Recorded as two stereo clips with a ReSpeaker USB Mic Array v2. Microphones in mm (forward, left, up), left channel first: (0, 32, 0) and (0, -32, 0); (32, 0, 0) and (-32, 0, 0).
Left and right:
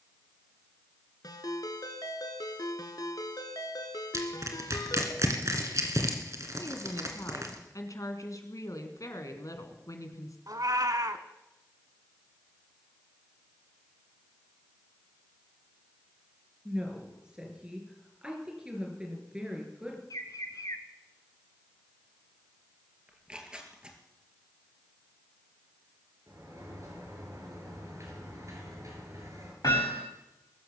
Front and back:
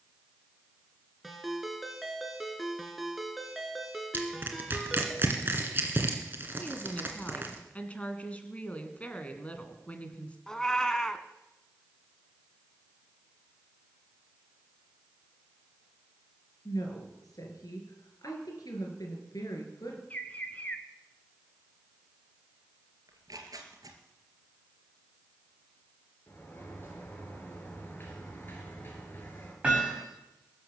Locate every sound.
1.2 s a ringtone: 90° left, 1.7 m
4.1 s crushing: 125° right, 2 m
6.6 s a woman speaking: 70° left, 2 m
10.5 s a cat meowing: 80° right, 1.0 m
16.6 s a woman speaking: 15° right, 4 m
20.1 s a bird: 65° left, 1.2 m
23.1 s tearing paper: 165° right, 2 m
26.3 s a sliding door: 55° right, 4 m
29.6 s hammering: 110° left, 6 m